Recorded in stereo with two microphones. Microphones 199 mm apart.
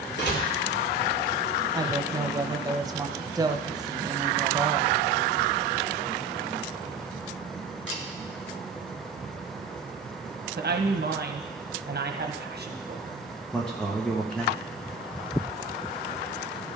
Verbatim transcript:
Ada semoga kayak Smart Jawa But I knew mine, and I had a passion for it. What are your plans?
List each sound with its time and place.
0.2 s a door slam: 60° left (ahead or behind), 2.5 m
1.7 s a woman speaking: 20° right (ahead or behind), 0.8 m
7.9 s a camera shutter: 70° left (ahead or behind), 2.0 m
10.6 s a woman speaking: 55° right (ahead or behind), 1.0 m
13.5 s a man speaking: 5° left (ahead or behind), 1.1 m